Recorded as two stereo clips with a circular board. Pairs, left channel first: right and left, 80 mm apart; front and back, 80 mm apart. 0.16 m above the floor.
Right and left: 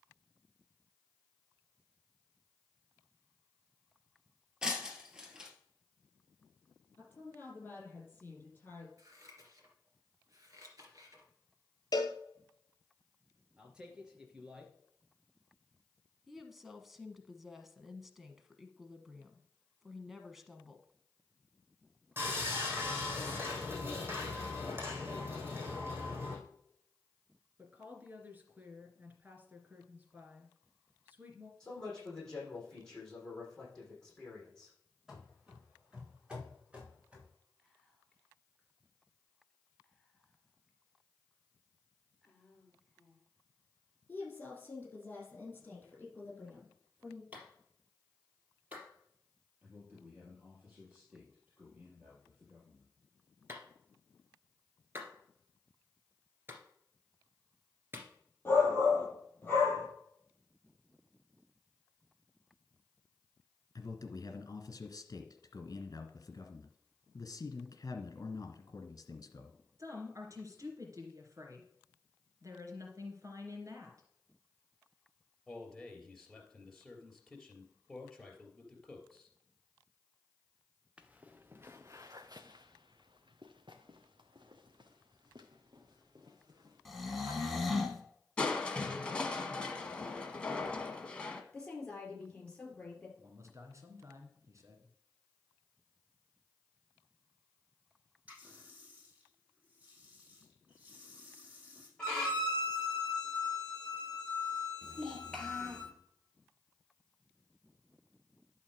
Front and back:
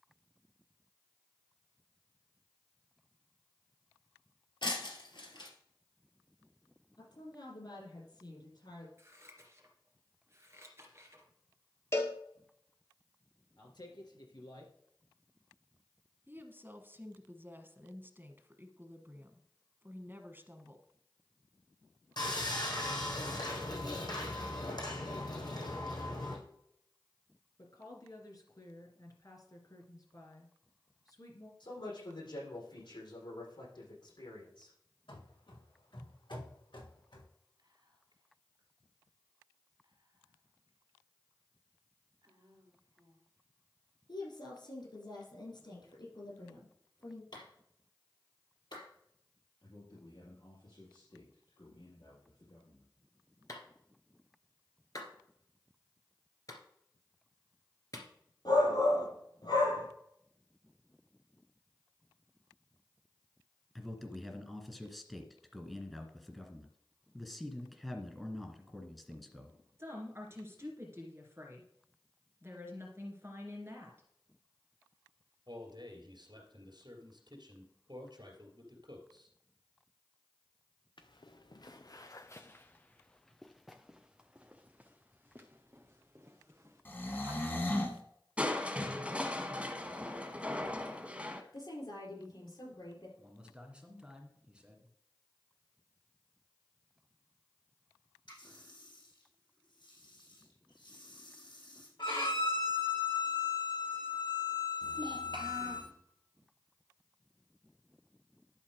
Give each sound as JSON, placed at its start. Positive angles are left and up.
{"t": 4.6, "sound": "breaking glass", "azimuth_deg": 10, "distance_m": 2.0}
{"t": 7.0, "sound": "a woman speaking", "azimuth_deg": -25, "distance_m": 5.5}
{"t": 9.0, "sound": "scissors", "azimuth_deg": 130, "distance_m": 2.5}
{"t": 11.9, "sound": "a cowbell", "azimuth_deg": -55, "distance_m": 1.2}
{"t": 13.6, "sound": "a man speaking", "azimuth_deg": 10, "distance_m": 3.0}
{"t": 16.3, "sound": "a woman speaking", "azimuth_deg": 175, "distance_m": 1.1}
{"t": 22.2, "sound": "sawing", "azimuth_deg": 30, "distance_m": 4.0}
{"t": 27.6, "sound": "a woman speaking", "azimuth_deg": 30, "distance_m": 2.5}
{"t": 31.6, "sound": "a man speaking", "azimuth_deg": -10, "distance_m": 6.5}
{"t": 35.1, "sound": "running footsteps", "azimuth_deg": 10, "distance_m": 4.0}
{"t": 37.6, "sound": "whispering", "azimuth_deg": 180, "distance_m": 2.5}
{"t": 44.1, "sound": "a woman speaking", "azimuth_deg": -20, "distance_m": 6.5}
{"t": 47.3, "sound": "a clap", "azimuth_deg": 20, "distance_m": 4.0}
{"t": 49.6, "sound": "a man speaking", "azimuth_deg": 20, "distance_m": 4.0}
{"t": 53.5, "sound": "a clap", "azimuth_deg": 35, "distance_m": 2.0}
{"t": 58.5, "sound": "a shout", "azimuth_deg": -25, "distance_m": 5.0}
{"t": 63.8, "sound": "a man speaking", "azimuth_deg": -90, "distance_m": 1.6}
{"t": 69.8, "sound": "a woman speaking", "azimuth_deg": 130, "distance_m": 3.0}
{"t": 75.5, "sound": "a man speaking", "azimuth_deg": -175, "distance_m": 3.0}
{"t": 81.0, "sound": "footsteps", "azimuth_deg": 15, "distance_m": 1.1}
{"t": 86.8, "sound": "snoring", "azimuth_deg": 5, "distance_m": 1.5}
{"t": 88.4, "sound": "crushing", "azimuth_deg": -140, "distance_m": 1.2}
{"t": 91.5, "sound": "a woman speaking", "azimuth_deg": -15, "distance_m": 4.0}
{"t": 93.2, "sound": "a man speaking", "azimuth_deg": 110, "distance_m": 2.0}
{"t": 98.3, "sound": "a running tap", "azimuth_deg": 15, "distance_m": 4.5}
{"t": 102.0, "sound": "a violin", "azimuth_deg": -5, "distance_m": 5.0}
{"t": 104.8, "sound": "a child speaking", "azimuth_deg": -175, "distance_m": 2.5}